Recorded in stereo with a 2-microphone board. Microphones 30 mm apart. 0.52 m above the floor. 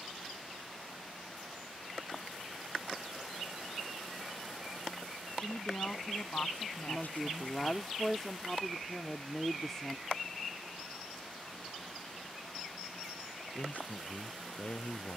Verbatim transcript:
Can you bail to the box of might be the loudest voice on top of the pyramid made the sound. Instantly, there he was.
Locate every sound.
5.4 s a woman speaking: 50° left (ahead or behind); by 7.8 s 75° left (ahead or behind)
6.8 s a woman speaking: 15° left (ahead or behind)
13.6 s a man speaking: 85° left